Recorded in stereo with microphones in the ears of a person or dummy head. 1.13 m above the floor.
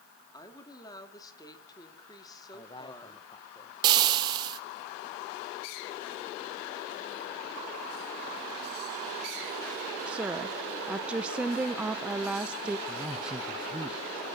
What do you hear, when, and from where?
0.3 s a woman speaking: 20° left (ahead or behind), 2.5 m
2.5 s a man speaking: 25° left (ahead or behind), 1.2 m
3.8 s frying: 30° right (ahead or behind), 1.5 m
10.1 s a woman speaking: 10° right (ahead or behind), 0.5 m
12.9 s a man speaking: 5° right (ahead or behind), 0.7 m